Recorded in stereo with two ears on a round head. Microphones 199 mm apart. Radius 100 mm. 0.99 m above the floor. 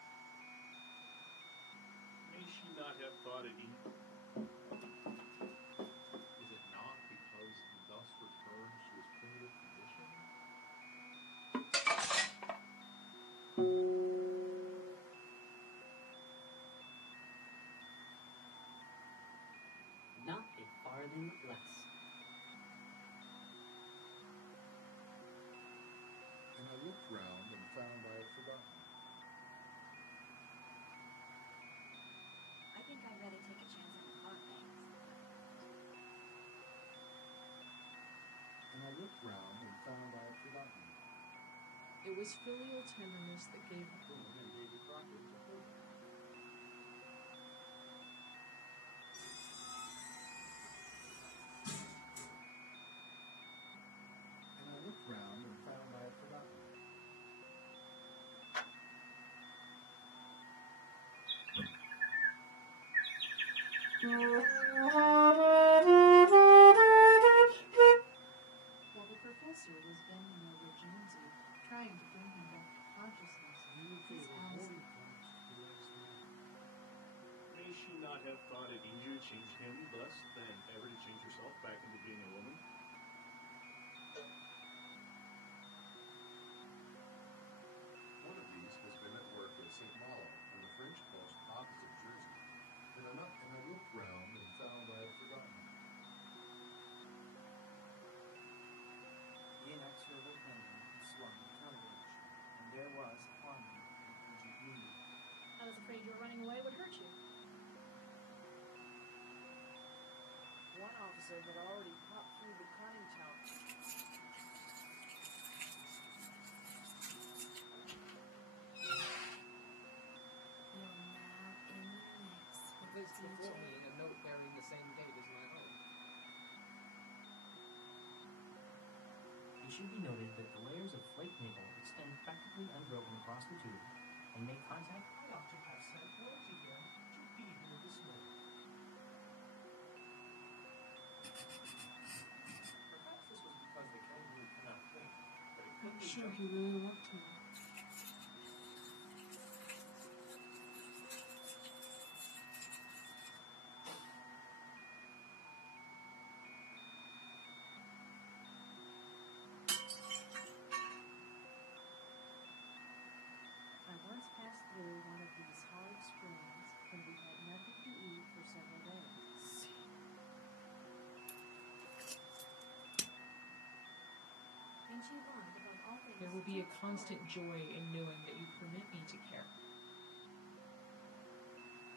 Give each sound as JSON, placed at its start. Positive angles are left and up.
{"t": 2.2, "sound": "a man speaking", "side_deg": 20, "distance_m": 1.4}
{"t": 3.9, "sound": "running footsteps", "side_deg": 35, "distance_m": 1.5}
{"t": 6.4, "sound": "a man speaking", "side_deg": 30, "distance_m": 0.9}
{"t": 11.5, "sound": "crumpling", "side_deg": 0, "distance_m": 0.5}
{"t": 13.6, "sound": "a guitar", "side_deg": 15, "distance_m": 2.5}
{"t": 20.1, "sound": "a man speaking", "side_deg": 30, "distance_m": 2.0}
{"t": 26.6, "sound": "a man speaking", "side_deg": -40, "distance_m": 0.6}
{"t": 32.7, "sound": "a woman speaking", "side_deg": 55, "distance_m": 2.0}
{"t": 38.7, "sound": "a man speaking", "side_deg": 25, "distance_m": 1.4}
{"t": 42.0, "sound": "a woman speaking", "side_deg": -35, "distance_m": 0.6}
{"t": 44.1, "sound": "a man speaking", "side_deg": 50, "distance_m": 2.0}
{"t": 49.1, "sound": "a squeak", "side_deg": 50, "distance_m": 2.0}
{"t": 54.6, "sound": "a man speaking", "side_deg": 35, "distance_m": 2.5}
{"t": 58.5, "sound": "a clap", "side_deg": 35, "distance_m": 2.0}
{"t": 61.3, "sound": "a bird", "side_deg": -20, "distance_m": 0.8}
{"t": 64.0, "sound": "a flute", "side_deg": -20, "distance_m": 0.7}
{"t": 68.9, "sound": "a woman speaking", "side_deg": 35, "distance_m": 2.0}
{"t": 73.7, "sound": "a man speaking", "side_deg": -35, "distance_m": 0.7}
{"t": 77.5, "sound": "a man speaking", "side_deg": 15, "distance_m": 1.4}
{"t": 84.2, "sound": "a cowbell", "side_deg": 50, "distance_m": 2.0}
{"t": 88.2, "sound": "a man speaking", "side_deg": 40, "distance_m": 1.8}
{"t": 93.4, "sound": "a man speaking", "side_deg": 45, "distance_m": 2.5}
{"t": 99.6, "sound": "a man speaking", "side_deg": 20, "distance_m": 2.0}
{"t": 105.6, "sound": "a woman speaking", "side_deg": -55, "distance_m": 1.1}
{"t": 110.7, "sound": "a woman speaking", "side_deg": -20, "distance_m": 0.9}
{"t": 113.5, "sound": "keys jangling", "side_deg": -40, "distance_m": 0.7}
{"t": 117.7, "sound": "a squeak", "side_deg": 40, "distance_m": 2.0}
{"t": 120.7, "sound": "a woman speaking", "side_deg": 0, "distance_m": 1.2}
{"t": 122.8, "sound": "a man speaking", "side_deg": 75, "distance_m": 0.8}
{"t": 129.6, "sound": "a man speaking", "side_deg": 10, "distance_m": 1.5}
{"t": 135.2, "sound": "a man speaking", "side_deg": 25, "distance_m": 3.0}
{"t": 141.2, "sound": "writing", "side_deg": 5, "distance_m": 1.6}
{"t": 142.9, "sound": "a man speaking", "side_deg": 40, "distance_m": 2.0}
{"t": 145.8, "sound": "a woman speaking", "side_deg": 60, "distance_m": 0.6}
{"t": 147.5, "sound": "keys jangling", "side_deg": 45, "distance_m": 1.8}
{"t": 153.9, "sound": "a snare drum", "side_deg": 35, "distance_m": 1.6}
{"t": 159.7, "sound": "dishes clattering", "side_deg": -65, "distance_m": 0.9}
{"t": 163.9, "sound": "a woman speaking", "side_deg": -15, "distance_m": 0.8}
{"t": 169.4, "sound": "whispering", "side_deg": 10, "distance_m": 1.5}
{"t": 171.3, "sound": "scissors", "side_deg": 0, "distance_m": 0.7}
{"t": 174.9, "sound": "a woman speaking", "side_deg": -35, "distance_m": 0.9}
{"t": 176.2, "sound": "a woman speaking", "side_deg": 30, "distance_m": 1.0}